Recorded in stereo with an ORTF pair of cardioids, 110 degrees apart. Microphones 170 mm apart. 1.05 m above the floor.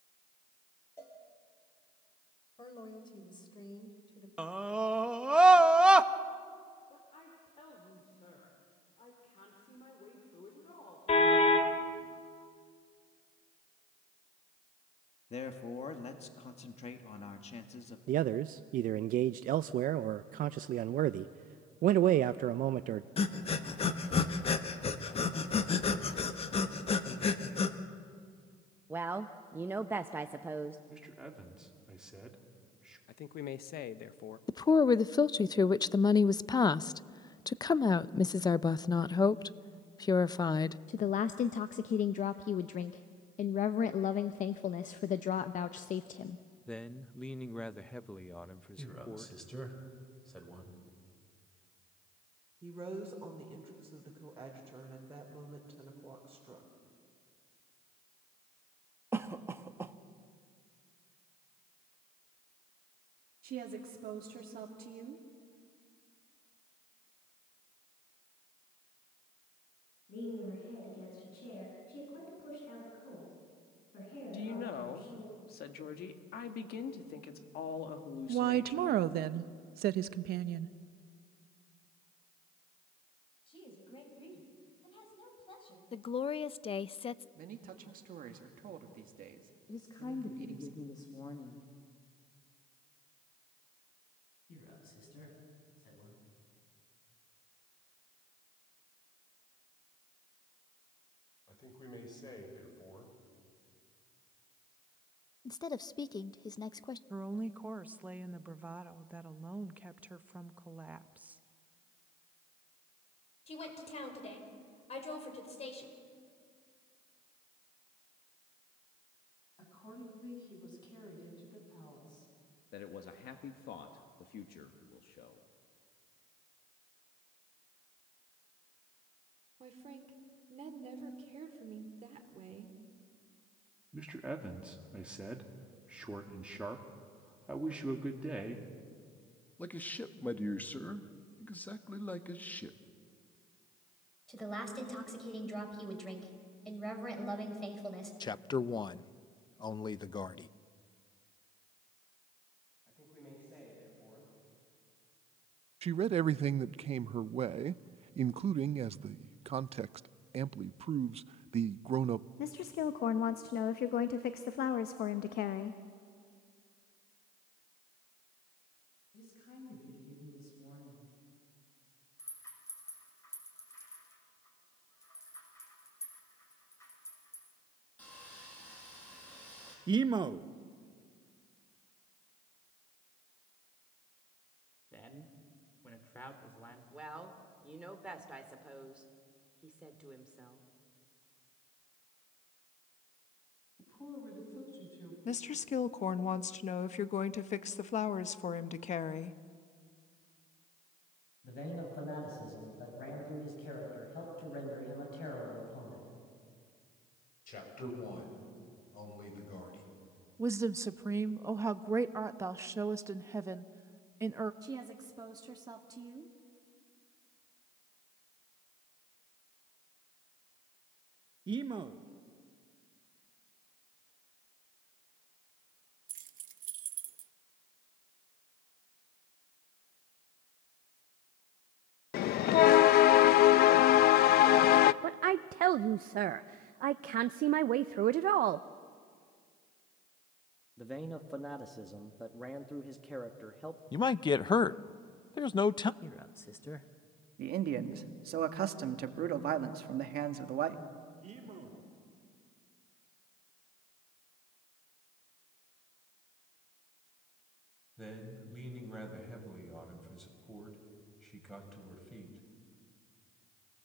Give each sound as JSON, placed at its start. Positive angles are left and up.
{"t": 1.0, "sound": "a cowbell", "azimuth_deg": 15, "distance_m": 4.5}
{"t": 2.6, "sound": "a woman speaking", "azimuth_deg": 25, "distance_m": 4.0}
{"t": 4.4, "sound": "a scream", "azimuth_deg": -5, "distance_m": 1.2}
{"t": 6.9, "sound": "a woman speaking", "azimuth_deg": 35, "distance_m": 4.0}
{"t": 11.1, "sound": "a car horn", "azimuth_deg": 40, "distance_m": 2.5}
{"t": 15.3, "sound": "a man speaking", "azimuth_deg": 40, "distance_m": 1.7}
{"t": 18.1, "sound": "a man speaking", "azimuth_deg": -55, "distance_m": 0.5}
{"t": 23.2, "sound": "breathing", "azimuth_deg": 35, "distance_m": 1.3}
{"t": 28.9, "sound": "a woman speaking", "azimuth_deg": -15, "distance_m": 0.8}
{"t": 30.9, "sound": "a man speaking", "azimuth_deg": -5, "distance_m": 3.0}
{"t": 33.1, "sound": "a man speaking", "azimuth_deg": 70, "distance_m": 0.8}
{"t": 34.5, "sound": "a woman speaking", "azimuth_deg": 25, "distance_m": 0.5}
{"t": 40.9, "sound": "a woman speaking", "azimuth_deg": 50, "distance_m": 0.7}
{"t": 46.7, "sound": "a man speaking", "azimuth_deg": 5, "distance_m": 0.7}
{"t": 48.8, "sound": "a man speaking", "azimuth_deg": 0, "distance_m": 5.0}
{"t": 52.6, "sound": "a woman speaking", "azimuth_deg": -15, "distance_m": 4.0}
{"t": 59.1, "sound": "a cough", "azimuth_deg": -15, "distance_m": 1.4}
{"t": 63.4, "sound": "a woman speaking", "azimuth_deg": -60, "distance_m": 2.5}
{"t": 70.1, "sound": "a woman speaking", "azimuth_deg": 60, "distance_m": 9.0}
{"t": 74.2, "sound": "a woman speaking", "azimuth_deg": 70, "distance_m": 1.9}
{"t": 78.3, "sound": "a woman speaking", "azimuth_deg": -65, "distance_m": 0.9}
{"t": 83.5, "sound": "a woman speaking", "azimuth_deg": 30, "distance_m": 6.0}
{"t": 85.9, "sound": "a woman speaking", "azimuth_deg": 35, "distance_m": 0.6}
{"t": 87.3, "sound": "a man speaking", "azimuth_deg": -55, "distance_m": 2.0}
{"t": 89.7, "sound": "a woman speaking", "azimuth_deg": 25, "distance_m": 1.9}
{"t": 94.5, "sound": "a man speaking", "azimuth_deg": 60, "distance_m": 8.5}
{"t": 101.5, "sound": "a man speaking", "azimuth_deg": 25, "distance_m": 6.0}
{"t": 105.5, "sound": "a woman speaking", "azimuth_deg": 25, "distance_m": 0.6}
{"t": 107.1, "sound": "a woman speaking", "azimuth_deg": -10, "distance_m": 0.8}
{"t": 113.5, "sound": "a woman speaking", "azimuth_deg": 40, "distance_m": 5.0}
{"t": 119.6, "sound": "a woman speaking", "azimuth_deg": 25, "distance_m": 9.0}
{"t": 122.7, "sound": "a man speaking", "azimuth_deg": 65, "distance_m": 1.4}
{"t": 129.6, "sound": "a woman speaking", "azimuth_deg": -40, "distance_m": 2.5}
{"t": 133.9, "sound": "a man speaking", "azimuth_deg": -5, "distance_m": 1.9}
{"t": 139.6, "sound": "a man speaking", "azimuth_deg": 10, "distance_m": 1.5}
{"t": 144.3, "sound": "a woman speaking", "azimuth_deg": 0, "distance_m": 6.0}
{"t": 148.2, "sound": "a man speaking", "azimuth_deg": 25, "distance_m": 0.6}
{"t": 152.9, "sound": "a man speaking", "azimuth_deg": 10, "distance_m": 8.0}
{"t": 155.8, "sound": "a man speaking", "azimuth_deg": -40, "distance_m": 0.5}
{"t": 162.4, "sound": "a woman speaking", "azimuth_deg": 65, "distance_m": 1.0}
{"t": 169.1, "sound": "a woman speaking", "azimuth_deg": 65, "distance_m": 5.0}
{"t": 172.2, "sound": "a rattle", "azimuth_deg": 15, "distance_m": 6.0}
{"t": 178.0, "sound": "sawing", "azimuth_deg": 10, "distance_m": 8.0}
{"t": 179.9, "sound": "a man speaking", "azimuth_deg": -25, "distance_m": 0.9}
{"t": 184.9, "sound": "a man speaking", "azimuth_deg": 10, "distance_m": 3.5}
{"t": 186.9, "sound": "a woman speaking", "azimuth_deg": -5, "distance_m": 3.0}
{"t": 193.8, "sound": "a woman speaking", "azimuth_deg": 15, "distance_m": 7.0}
{"t": 195.2, "sound": "a woman speaking", "azimuth_deg": 45, "distance_m": 0.9}
{"t": 201.4, "sound": "a man speaking", "azimuth_deg": 60, "distance_m": 5.5}
{"t": 207.5, "sound": "a man speaking", "azimuth_deg": 55, "distance_m": 7.0}
{"t": 210.4, "sound": "a woman speaking", "azimuth_deg": -15, "distance_m": 1.0}
{"t": 214.6, "sound": "a woman speaking", "azimuth_deg": -25, "distance_m": 1.9}
{"t": 221.5, "sound": "a man speaking", "azimuth_deg": -30, "distance_m": 1.0}
{"t": 226.1, "sound": "keys jangling", "azimuth_deg": -55, "distance_m": 0.7}
{"t": 232.1, "sound": "a bell", "azimuth_deg": 65, "distance_m": 0.5}
{"t": 235.0, "sound": "a woman speaking", "azimuth_deg": -60, "distance_m": 0.5}
{"t": 240.8, "sound": "a man speaking", "azimuth_deg": 0, "distance_m": 1.3}
{"t": 243.9, "sound": "a man speaking", "azimuth_deg": 25, "distance_m": 0.5}
{"t": 246.0, "sound": "a man speaking", "azimuth_deg": 15, "distance_m": 1.1}
{"t": 247.4, "sound": "a man speaking", "azimuth_deg": -65, "distance_m": 1.6}
{"t": 251.2, "sound": "a man speaking", "azimuth_deg": -45, "distance_m": 3.5}
{"t": 258.0, "sound": "a man speaking", "azimuth_deg": 0, "distance_m": 5.5}